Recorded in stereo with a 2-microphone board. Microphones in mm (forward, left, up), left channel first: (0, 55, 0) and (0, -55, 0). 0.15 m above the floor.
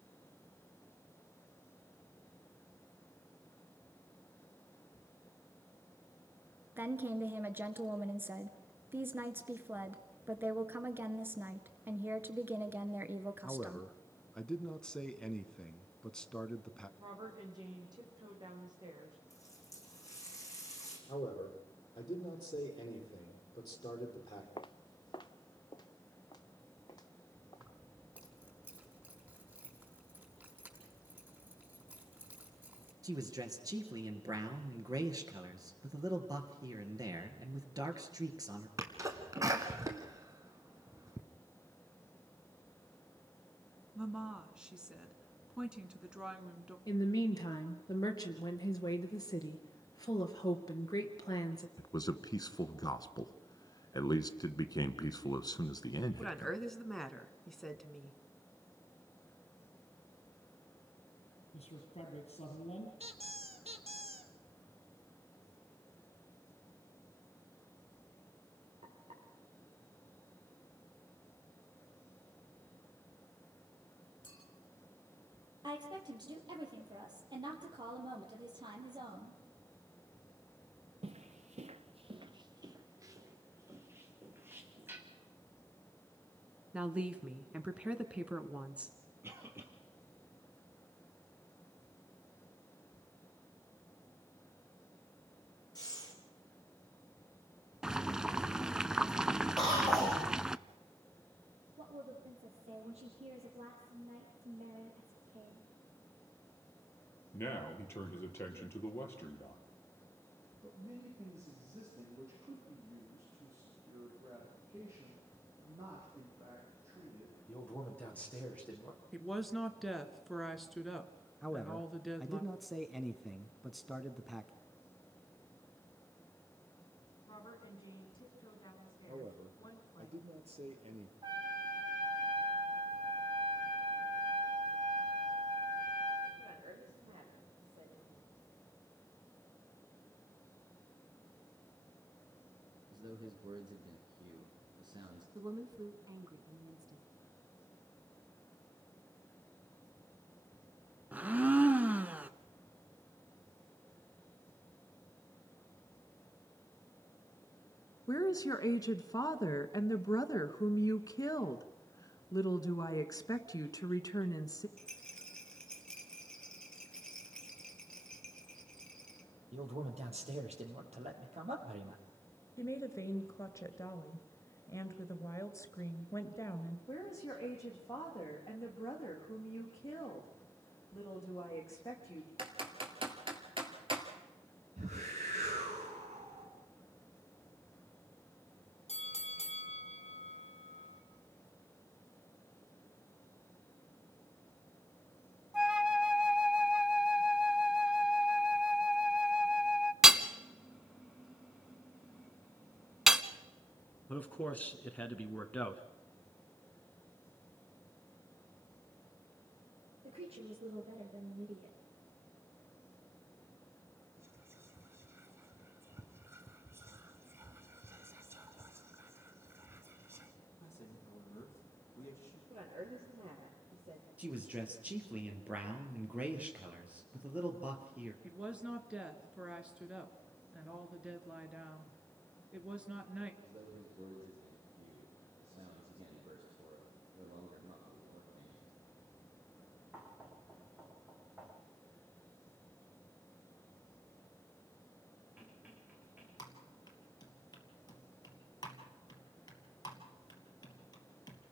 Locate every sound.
6.8 s a woman speaking: 20° right (ahead or behind), 1.7 m
13.4 s a man speaking: 5° left (ahead or behind), 1.0 m
17.0 s a woman speaking: 35° right (ahead or behind), 6 m
19.3 s a running tap: 30° left (ahead or behind), 5 m
21.1 s a man speaking: 40° left (ahead or behind), 6 m
24.6 s footsteps: 45° left (ahead or behind), 0.6 m; by 28.3 s 35° left (ahead or behind), 3.5 m
27.6 s keys jangling: 20° right (ahead or behind), 5 m
33.0 s a man speaking: 35° right (ahead or behind), 3 m
38.8 s a sneeze: 30° right (ahead or behind), 1.4 m
44.0 s a woman speaking: 5° right (ahead or behind), 1.9 m
46.9 s a woman speaking: 35° left (ahead or behind), 2.5 m
51.8 s a man speaking: 35° left (ahead or behind), 1.2 m
56.2 s a woman speaking: 5° left (ahead or behind), 1.4 m
61.5 s a man speaking: 60° left (ahead or behind), 3 m
63.0 s a squeak: 65° right (ahead or behind), 1.3 m
68.8 s frying: 70° right (ahead or behind), 6.5 m
74.2 s a clink: 45° left (ahead or behind), 7 m
75.6 s a woman speaking: 40° right (ahead or behind), 4.5 m
81.0 s footsteps: 65° right (ahead or behind), 1.0 m; by 85.0 s 15° right (ahead or behind), 4.5 m
86.7 s a woman speaking: 10° right (ahead or behind), 1.4 m
89.2 s a cough: 20° right (ahead or behind), 3.5 m
95.8 s breathing: 35° left (ahead or behind), 3.5 m
97.8 s boiling: 5° right (ahead or behind), 0.5 m
99.6 s a cough: centre (ahead or behind), 6 m
101.8 s a woman speaking: 70° right (ahead or behind), 5 m
107.3 s a man speaking: 25° left (ahead or behind), 4 m
110.6 s a man speaking: 25° right (ahead or behind), 7 m
117.5 s a man speaking: 15° left (ahead or behind), 7 m
119.1 s a woman speaking: centre (ahead or behind), 1.8 m
121.4 s a man speaking: centre (ahead or behind), 1.0 m
127.3 s a woman speaking: 40° left (ahead or behind), 9.5 m
129.1 s a man speaking: 65° right (ahead or behind), 2.5 m
131.2 s a trumpet: 45° right (ahead or behind), 7.5 m
136.4 s a woman speaking: 55° right (ahead or behind), 9.5 m
142.9 s a man speaking: 40° right (ahead or behind), 2 m
145.3 s a woman speaking: 35° right (ahead or behind), 1.6 m
151.1 s a blender: 15° right (ahead or behind), 0.9 m
158.1 s a woman speaking: 30° left (ahead or behind), 1.4 m
164.8 s a rattle: 10° left (ahead or behind), 2.5 m
169.5 s a man speaking: 70° right (ahead or behind), 5 m
172.6 s a woman speaking: 25° left (ahead or behind), 2 m
176.9 s a woman speaking: 25° left (ahead or behind), 7.5 m
182.4 s typing on a keyboard: 50° right (ahead or behind), 2.5 m
184.8 s a whoosh: 90° right, 9 m
188.9 s a bell: 70° left (ahead or behind), 2 m
195.5 s a flute: 5° right (ahead or behind), 0.9 m
200.0 s hammering: 5° right (ahead or behind), 1.0 m
204.1 s a man speaking: 15° left (ahead or behind), 1.3 m
210.0 s a woman speaking: 65° right (ahead or behind), 3 m
214.2 s whispering: 20° right (ahead or behind), 1.1 m
220.6 s a man speaking: 25° left (ahead or behind), 6.5 m
222.5 s a woman speaking: 60° right (ahead or behind), 4 m
224.2 s a man speaking: 10° right (ahead or behind), 4 m
228.2 s a woman speaking: 10° right (ahead or behind), 2.5 m
233.4 s a man speaking: 60° right (ahead or behind), 7 m
239.9 s knocking: 10° right (ahead or behind), 10 m
246.4 s typing on a keyboard: 40° left (ahead or behind), 2.5 m